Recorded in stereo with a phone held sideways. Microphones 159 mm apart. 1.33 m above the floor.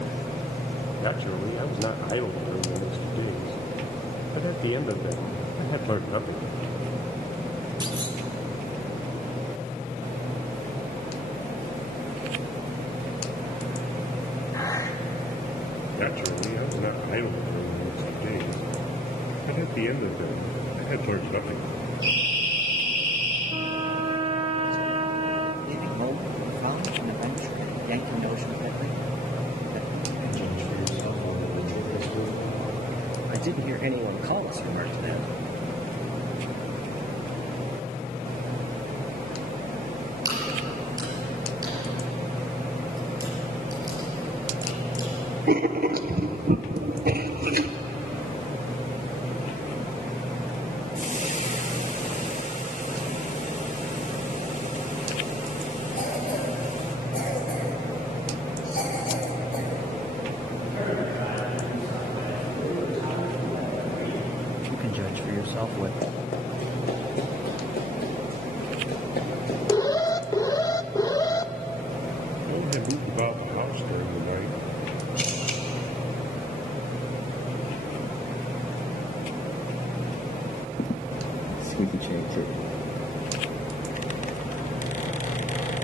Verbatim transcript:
Naturally, I was not idle during the next few days, but at the end of them, I had learned nothing. Naturally, I was not idle during the next few days, but at the end of them, I had learned nothing. Leaving home, you found an adventure in Yankee Notion lately? I didn't hear anyone call us remark to that. For yourself with. Well, I moved about the house during the night. Squeaky chain too.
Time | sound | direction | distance
1.0 | a man speaking | 30° left (ahead or behind) | 1.0 m
7.8 | a clunk | 25° right (ahead or behind) | 1.3 m
14.5 | breathing | 20° left (ahead or behind) | 1.1 m
16.0 | a man speaking | 75° left (ahead or behind) | 1.0 m
22.0 | a siren | 25° right (ahead or behind) | 9.5 m
23.5 | a trumpet | 35° right (ahead or behind) | 0.8 m
25.6 | a man speaking | 65° right (ahead or behind) | 1.2 m
30.1 | a man speaking | 65° left (ahead or behind) | 3.5 m
33.3 | a man speaking | 80° right | 0.7 m
40.2 | a crack | 20° right (ahead or behind) | 5 m
45.5 | writing | 70° right (ahead or behind) | 0.8 m
51.0 | frying | 50° left (ahead or behind) | 3 m
56.0 | a cough | 60° left (ahead or behind) | 5.5 m
60.5 | a man speaking | 25° right (ahead or behind) | 8.5 m
64.7 | a man speaking | 10° right (ahead or behind) | 0.6 m
66.0 | running footsteps | 70° left (ahead or behind) | 4 m
69.7 | an alarm | 20° left (ahead or behind) | 0.6 m
72.5 | a man speaking | 60° right (ahead or behind) | 0.8 m
75.2 | a camera shutter | 10° left (ahead or behind) | 2.5 m
80.8 | a squeak | 50° left (ahead or behind) | 0.9 m